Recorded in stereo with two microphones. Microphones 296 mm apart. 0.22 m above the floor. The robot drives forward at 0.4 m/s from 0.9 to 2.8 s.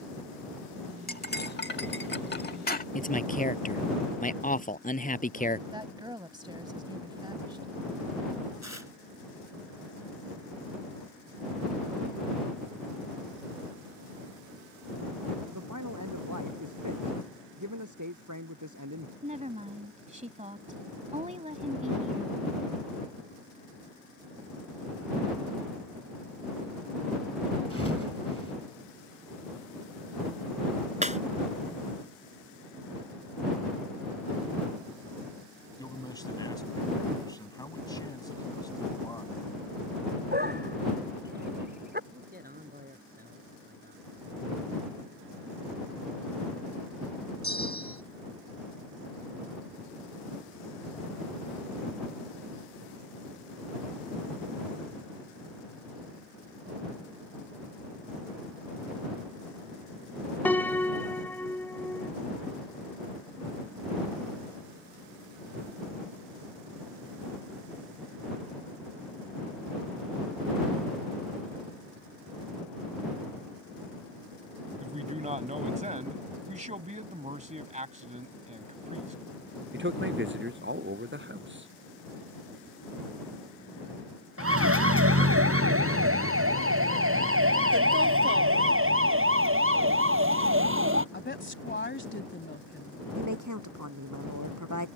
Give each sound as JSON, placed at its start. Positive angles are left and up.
{"t": 1.1, "sound": "cutlery clinking", "side_deg": 30}
{"t": 3.0, "sound": "a man speaking", "side_deg": 25}
{"t": 5.7, "sound": "a woman speaking", "side_deg": -15}
{"t": 8.6, "sound": "tearing paper", "side_deg": -65}
{"t": 15.5, "sound": "a man speaking", "side_deg": -85}
{"t": 19.2, "sound": "a woman speaking", "side_deg": -25}
{"t": 27.7, "sound": "a thud", "side_deg": -50}
{"t": 31.0, "sound": "breaking glass", "side_deg": -25}
{"t": 35.8, "sound": "a man speaking", "side_deg": 15}
{"t": 40.3, "sound": "a dog barking", "side_deg": -35}
{"t": 42.1, "sound": "a man speaking", "side_deg": -30}
{"t": 47.4, "sound": "a bell", "side_deg": -70}
{"t": 60.5, "sound": "a piano", "side_deg": 5}
{"t": 74.8, "sound": "a man speaking", "side_deg": -25}
{"t": 79.7, "sound": "a man speaking", "side_deg": -40}
{"t": 84.4, "sound": "a siren", "side_deg": -50}
{"t": 91.1, "sound": "a woman speaking", "side_deg": 40}
{"t": 93.2, "sound": "a woman speaking", "side_deg": -85}